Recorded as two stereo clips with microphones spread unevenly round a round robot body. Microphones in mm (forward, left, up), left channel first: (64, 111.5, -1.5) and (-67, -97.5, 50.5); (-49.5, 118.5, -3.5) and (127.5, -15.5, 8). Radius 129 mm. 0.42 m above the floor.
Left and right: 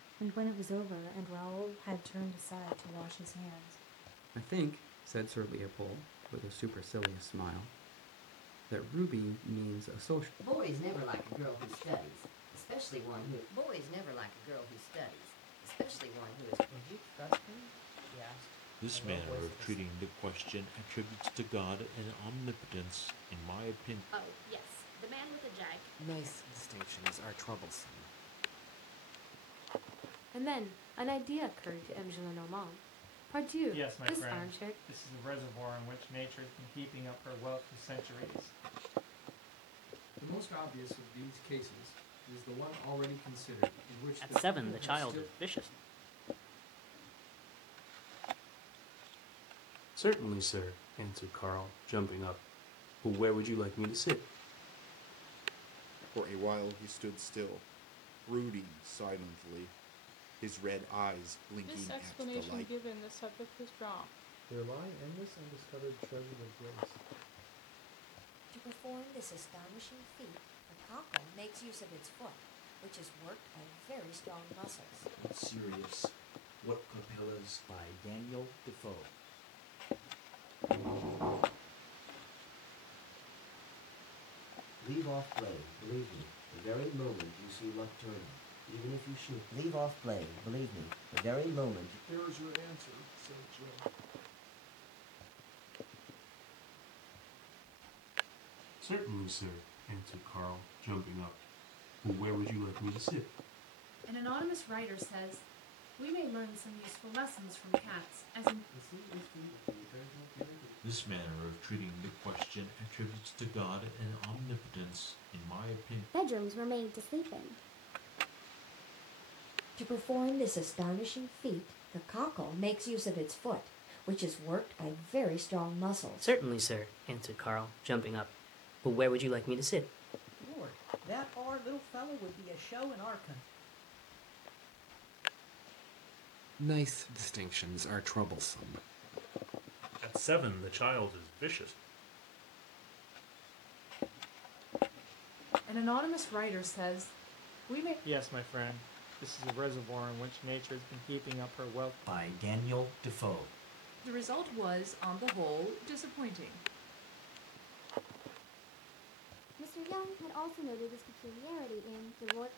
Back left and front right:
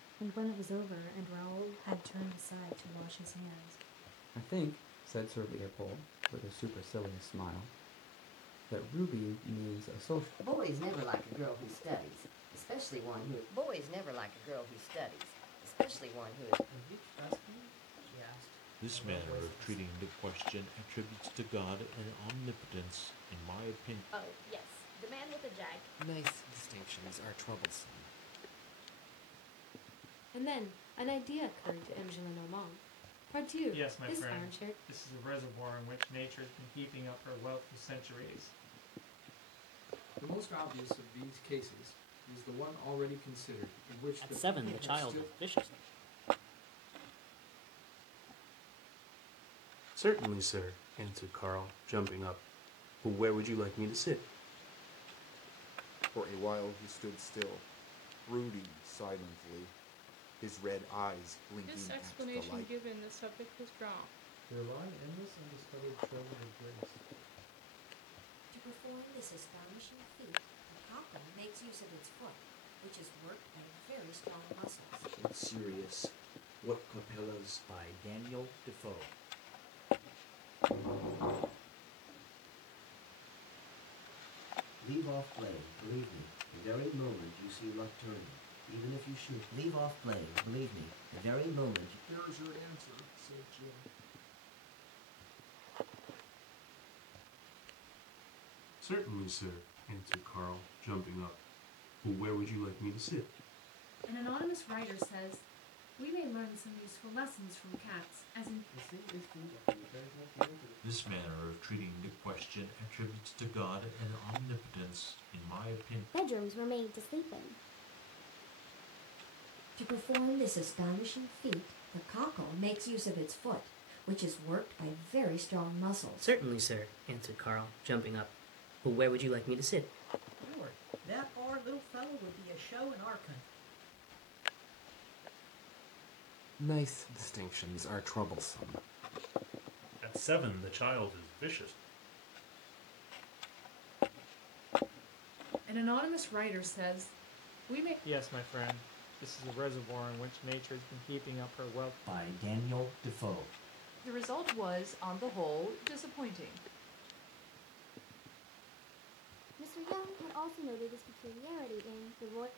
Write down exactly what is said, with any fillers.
And when it was over, and Raoul had turned aside to wash his hands, "I think," said Sir Leopold, with a supercilious smile, "that Ruby means a social..." Boys never like a girl who studies, especially one who... Boys never like a girl who studies, especially one who... Did you trust me? He asked. This manner of treating the question attributes to God an omnipotence, in my opinion. Oh, yes. The man with the jag. Nice distinctions are troublesome. And then, an idea occurred to M. Gillenormand. Pardieu, yes, my this friend. armchair... This is a reservoir in which nature has been heaping up her wealth for centuries. The most obvious of these cases is the one already considered, in which... At the seven, the child is vicious. Certainly, sir, answered Karl, jumping up. Well, where would you like me to sit? For a while he stood still, brooding silently, his red eyes blinking at the light. This explanation given, the subject was dropped. There lie endless undiscovered treasures of grace. To perform this astonishing feat, the papa makes use of its foot, which is worked by very strong muscles. It's serious. What Capellas? By Daniel Defoe. Leave off playing, believe me. The very moment you see luck turning, even if you shoot, leave off playing, believe me. The very moment you... There's your answer, said Jim. Certainly, sir, answered Karl, jumping up. Well, where would you like me to sit? An anonymous writer says, we may learn some useful lessons from cats, as in... This manner of treating the question attributes to God an omnipotence, in my opinion. Bedrooms were made to sleep in. To perform this astonishing feat, the cockle makes use of its foot, which is worked by very strong muscles. Certainly, sir, answered Karl, jumping up. But where would you like me to sit? Lord, that hard little fellow would be a show in our country. Nice distinctions are troublesome. At seven, the child is vicious. An anonymous writer says, we may... Yes, my friend. This is a reservoir in which nature has been heaping up her wealth. By Daniel Defoe. The result was, on the whole, disappointing. Mister Young had also noted this peculiarity in the Royal...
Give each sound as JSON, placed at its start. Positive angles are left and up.
{"t": 0.2, "sound": "a woman speaking", "azimuth_deg": -120, "distance_m": 1.0}
{"t": 4.3, "sound": "a man speaking", "azimuth_deg": -155, "distance_m": 1.2}
{"t": 10.4, "sound": "a woman speaking", "azimuth_deg": 40, "distance_m": 4.0}
{"t": 13.5, "sound": "a woman speaking", "azimuth_deg": 50, "distance_m": 1.8}
{"t": 16.7, "sound": "a man speaking", "azimuth_deg": -20, "distance_m": 2.5}
{"t": 18.8, "sound": "a man speaking", "azimuth_deg": -65, "distance_m": 0.8}
{"t": 24.1, "sound": "a woman speaking", "azimuth_deg": -135, "distance_m": 1.4}
{"t": 26.0, "sound": "a man speaking", "azimuth_deg": 115, "distance_m": 1.1}
{"t": 30.3, "sound": "a woman speaking", "azimuth_deg": 140, "distance_m": 1.5}
{"t": 33.7, "sound": "a man speaking", "azimuth_deg": 135, "distance_m": 2.5}
{"t": 40.2, "sound": "a man speaking", "azimuth_deg": 100, "distance_m": 4.5}
{"t": 44.2, "sound": "a man speaking", "azimuth_deg": -10, "distance_m": 0.7}
{"t": 50.0, "sound": "a man speaking", "azimuth_deg": 30, "distance_m": 1.4}
{"t": 56.1, "sound": "a man speaking", "azimuth_deg": -165, "distance_m": 0.8}
{"t": 61.7, "sound": "a woman speaking", "azimuth_deg": 0, "distance_m": 1.4}
{"t": 64.5, "sound": "a man speaking", "azimuth_deg": -60, "distance_m": 1.5}
{"t": 68.5, "sound": "a woman speaking", "azimuth_deg": -25, "distance_m": 2.0}
{"t": 75.2, "sound": "a man speaking", "azimuth_deg": 60, "distance_m": 4.5}
{"t": 77.7, "sound": "a man speaking", "azimuth_deg": 40, "distance_m": 1.4}
{"t": 80.7, "sound": "knocking", "azimuth_deg": 155, "distance_m": 2.0}
{"t": 84.8, "sound": "a man speaking", "azimuth_deg": 130, "distance_m": 5.0}
{"t": 89.5, "sound": "a man speaking", "azimuth_deg": -40, "distance_m": 2.0}
{"t": 92.1, "sound": "a woman speaking", "azimuth_deg": -55, "distance_m": 2.0}
{"t": 98.8, "sound": "a man speaking", "azimuth_deg": 165, "distance_m": 4.0}
{"t": 104.1, "sound": "a woman speaking", "azimuth_deg": -170, "distance_m": 3.0}
{"t": 108.7, "sound": "a man speaking", "azimuth_deg": 100, "distance_m": 4.0}
{"t": 110.8, "sound": "a man speaking", "azimuth_deg": -50, "distance_m": 3.0}
{"t": 116.1, "sound": "a woman speaking", "azimuth_deg": 160, "distance_m": 1.1}
{"t": 119.8, "sound": "a woman speaking", "azimuth_deg": -30, "distance_m": 1.5}
{"t": 126.2, "sound": "a man speaking", "azimuth_deg": -20, "distance_m": 1.1}
{"t": 130.4, "sound": "a man speaking", "azimuth_deg": -10, "distance_m": 2.0}
{"t": 136.6, "sound": "a man speaking", "azimuth_deg": -155, "distance_m": 0.8}
{"t": 140.0, "sound": "a man speaking", "azimuth_deg": -75, "distance_m": 1.6}
{"t": 145.7, "sound": "a woman speaking", "azimuth_deg": -5, "distance_m": 1.9}
{"t": 148.1, "sound": "a man speaking", "azimuth_deg": 160, "distance_m": 0.9}
{"t": 152.1, "sound": "a man speaking", "azimuth_deg": -115, "distance_m": 1.9}
{"t": 154.0, "sound": "a woman speaking", "azimuth_deg": -140, "distance_m": 1.5}
{"t": 159.6, "sound": "a woman speaking", "azimuth_deg": 25, "distance_m": 1.1}